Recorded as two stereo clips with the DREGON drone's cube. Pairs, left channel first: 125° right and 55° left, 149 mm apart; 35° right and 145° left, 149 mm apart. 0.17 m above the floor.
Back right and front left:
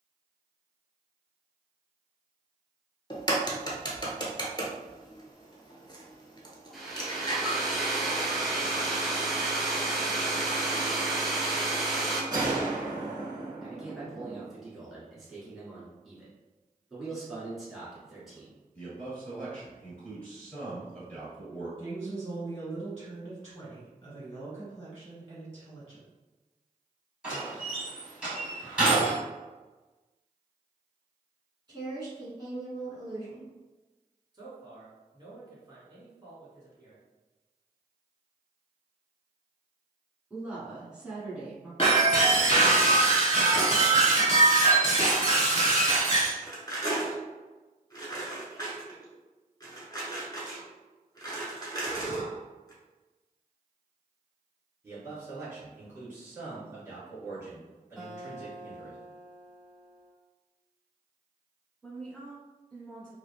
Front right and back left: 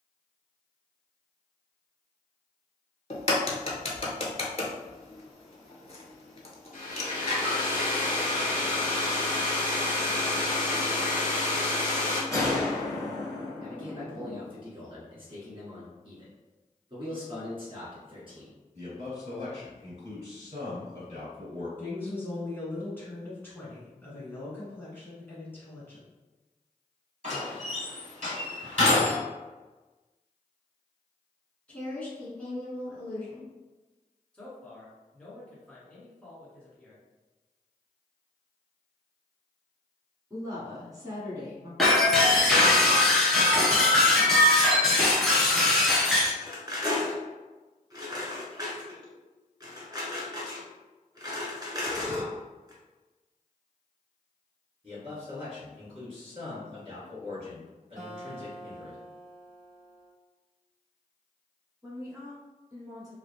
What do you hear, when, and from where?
3.1 s a crack: 70° right, 0.6 m
6.7 s a hair dryer: 35° right, 0.7 m
12.3 s a gunshot: 15° left, 1.0 m
13.6 s a man speaking: 145° left, 1.5 m
18.8 s a man speaking: 160° left, 1.8 m
21.8 s a woman speaking: 95° right, 1.4 m
27.2 s a door slam: 135° left, 1.8 m
31.7 s a woman speaking: 40° left, 1.1 m
34.3 s a man speaking: 40° left, 1.2 m
40.3 s a woman speaking: 130° left, 1.3 m
41.8 s breaking glass: 125° right, 0.9 m
46.4 s cutlery clinking: 170° right, 0.7 m
51.7 s breathing: 50° left, 1.8 m
54.8 s a man speaking: 120° left, 1.8 m
58.0 s a guitar: 145° left, 1.6 m
61.8 s a woman speaking: 160° left, 1.1 m